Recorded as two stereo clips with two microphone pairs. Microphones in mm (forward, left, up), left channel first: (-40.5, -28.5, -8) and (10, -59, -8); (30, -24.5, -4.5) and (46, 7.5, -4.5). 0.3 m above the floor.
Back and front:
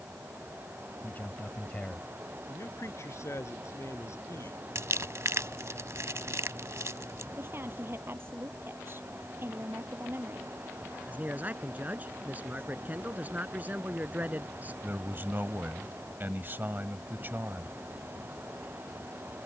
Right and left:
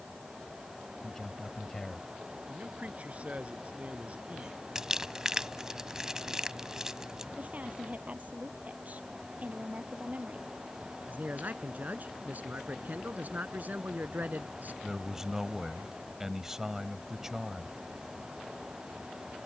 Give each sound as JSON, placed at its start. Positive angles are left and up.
{"t": 1.0, "sound": "a man speaking", "azimuth_deg": 170}
{"t": 2.5, "sound": "a man speaking", "azimuth_deg": 115}
{"t": 4.8, "sound": "crumpling", "azimuth_deg": -10}
{"t": 7.4, "sound": "a woman speaking", "azimuth_deg": 15}
{"t": 11.1, "sound": "a man speaking", "azimuth_deg": 25}
{"t": 14.8, "sound": "a man speaking", "azimuth_deg": -5}